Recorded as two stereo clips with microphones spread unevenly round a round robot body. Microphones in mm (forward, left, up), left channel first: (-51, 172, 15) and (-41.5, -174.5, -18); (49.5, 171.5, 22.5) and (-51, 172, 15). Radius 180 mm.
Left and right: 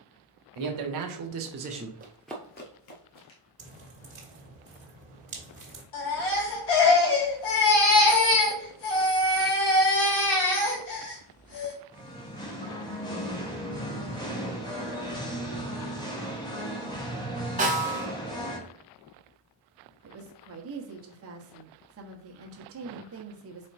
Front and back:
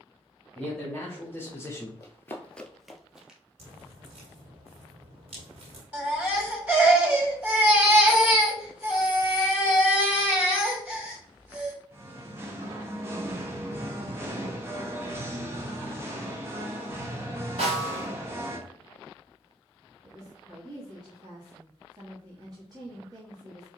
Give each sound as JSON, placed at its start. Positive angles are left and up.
{"t": 0.6, "sound": "a man speaking", "azimuth_deg": -85, "distance_m": 1.2}
{"t": 2.0, "sound": "running footsteps", "azimuth_deg": -35, "distance_m": 0.8}
{"t": 3.6, "sound": "dripping", "azimuth_deg": -155, "distance_m": 1.7}
{"t": 5.9, "sound": "a baby crying", "azimuth_deg": 105, "distance_m": 2.5}
{"t": 11.9, "sound": "singing", "azimuth_deg": 165, "distance_m": 1.0}
{"t": 17.6, "sound": "a snare drum", "azimuth_deg": -160, "distance_m": 1.4}
{"t": 20.0, "sound": "a woman speaking", "azimuth_deg": -130, "distance_m": 1.0}